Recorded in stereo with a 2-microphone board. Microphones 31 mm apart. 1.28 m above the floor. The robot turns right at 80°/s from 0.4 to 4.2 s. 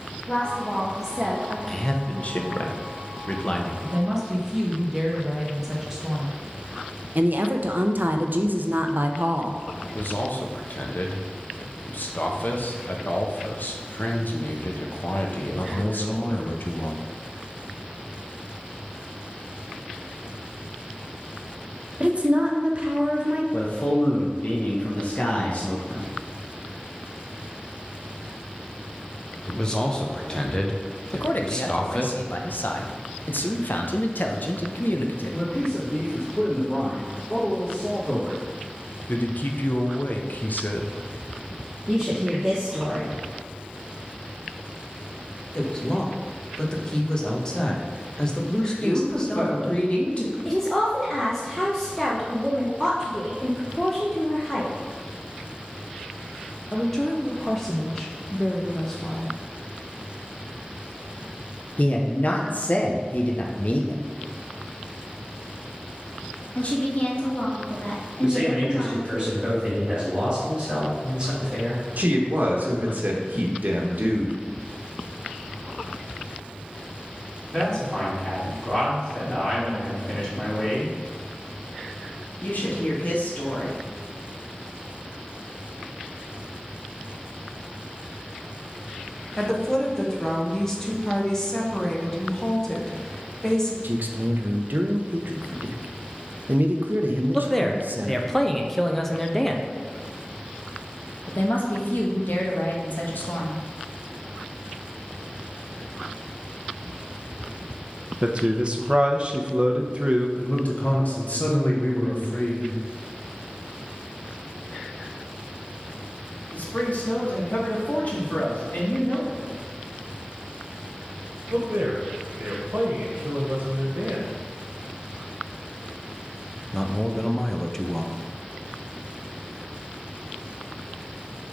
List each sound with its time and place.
0.3 s a woman speaking: 150° left, 1.2 m; by 1.6 s 120° right, 1.2 m
1.7 s a man speaking: 5° left (ahead or behind), 0.9 m; by 3.7 s 10° left (ahead or behind), 0.9 m
3.8 s a woman speaking: 40° right, 0.9 m; by 6.4 s 10° right, 0.9 m
7.2 s a woman speaking: 65° right (ahead or behind), 0.7 m
9.8 s a man speaking: 70° left (ahead or behind), 1.1 m
15.5 s a man speaking: 85° left, 0.7 m
22.0 s a woman speaking: 35° right (ahead or behind), 1.3 m
23.5 s a man speaking: 45° left (ahead or behind), 0.9 m
29.5 s a man speaking: 25° left (ahead or behind), 0.8 m
31.1 s a man speaking: 70° left (ahead or behind), 0.8 m
35.3 s a man speaking: 20° left (ahead or behind), 1.4 m
39.1 s a man speaking: 65° left (ahead or behind), 0.7 m
41.9 s a woman speaking: 15° right (ahead or behind), 1.2 m
45.5 s a woman speaking: 20° left (ahead or behind), 1.2 m
48.8 s a woman speaking: 45° left (ahead or behind), 1.6 m
50.5 s a woman speaking: 10° left (ahead or behind), 0.8 m
56.7 s a woman speaking: 10° left (ahead or behind), 0.7 m
61.8 s a man speaking: 50° left (ahead or behind), 0.8 m
66.5 s a woman speaking: 40° left (ahead or behind), 1.7 m
68.2 s a man speaking: 35° right (ahead or behind), 3 m
72.0 s a woman speaking: 60° right (ahead or behind), 1.3 m
77.5 s a man speaking: 15° left (ahead or behind), 3 m
82.4 s a woman speaking: 55° left (ahead or behind), 1.7 m
89.4 s a woman speaking: 20° left (ahead or behind), 1.3 m
93.8 s a man speaking: 65° right (ahead or behind), 0.7 m
97.3 s a man speaking: 10° left (ahead or behind), 0.7 m
101.3 s a woman speaking: 75° left (ahead or behind), 1.4 m
108.2 s a man speaking: 35° right (ahead or behind), 0.8 m
110.4 s a man speaking: 50° left (ahead or behind), 1.5 m
116.5 s a man speaking: 50° left (ahead or behind), 1.9 m
121.5 s a man speaking: 70° right (ahead or behind), 1.3 m
126.7 s a man speaking: 10° left (ahead or behind), 0.6 m